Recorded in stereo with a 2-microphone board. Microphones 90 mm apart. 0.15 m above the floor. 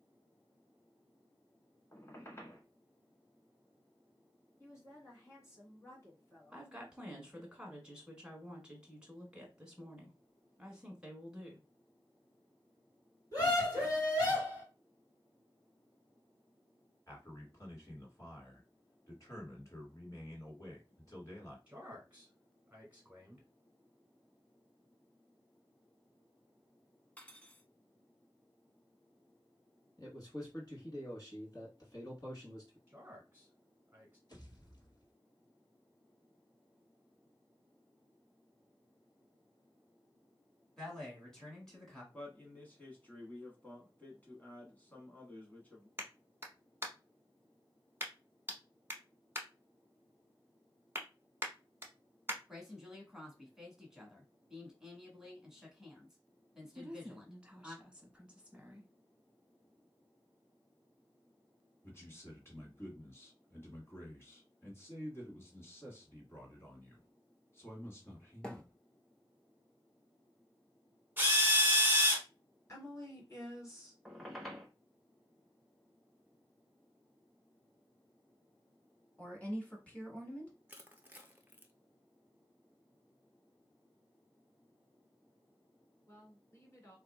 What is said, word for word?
He was then a handsome, rugged fellow. I've got plans for the cottages which I wanted you to look at this morning. I think they will do. After replenishing the fire, determined to remain awake until daylight. Sharks! I exclaimed. It was whispered to Hideyoshi that the fatal potion was to... Sharks! I ex- Valet, returning to the cot. But in this history we have thought fit to add some others which have... Bryce and Julia Crosby faced each other, beamed amiably, and shook hands, then stood what vigilant. Is it, Natasha, I- said Princess Mary. But you said it to my goodness and to my grace, and say that it was necessity brought it on you, so I must not heed. Emily is... Or any for pure ornament? Well, leave it up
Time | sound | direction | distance
1.9 | a squeak | 30° left (ahead or behind) | 1.0 m
4.6 | a woman speaking | 30° left (ahead or behind) | 1.6 m
6.5 | a woman speaking | 10° right (ahead or behind) | 1.1 m
13.3 | a scream | 40° left (ahead or behind) | 2.5 m
17.1 | a man speaking | 35° left (ahead or behind) | 1.7 m
21.7 | a man speaking | 15° right (ahead or behind) | 1.4 m
27.2 | cutlery clinking | 15° left (ahead or behind) | 0.8 m
30.0 | a man speaking | 40° left (ahead or behind) | 1.4 m
32.9 | a man speaking | 20° right (ahead or behind) | 1.4 m
34.3 | a pop | 50° left (ahead or behind) | 1.7 m
40.8 | a man speaking | 5° left (ahead or behind) | 1.5 m
42.1 | a man speaking | 15° left (ahead or behind) | 1.0 m
46.0 | a clap | 25° right (ahead or behind) | 0.8 m
52.5 | a woman speaking | 5° right (ahead or behind) | 1.3 m
56.8 | a woman speaking | 10° right (ahead or behind) | 1.2 m
61.8 | a man speaking | 30° left (ahead or behind) | 1.5 m
68.4 | a thud | 10° left (ahead or behind) | 0.8 m
71.2 | a drill | 25° right (ahead or behind) | 0.8 m
72.7 | a woman speaking | 35° left (ahead or behind) | 1.6 m
74.0 | a squeak | centre (ahead or behind) | 1.0 m
79.2 | a woman speaking | 15° left (ahead or behind) | 1.5 m
80.7 | crushing | 20° right (ahead or behind) | 0.5 m
86.1 | a woman speaking | 30° left (ahead or behind) | 1.4 m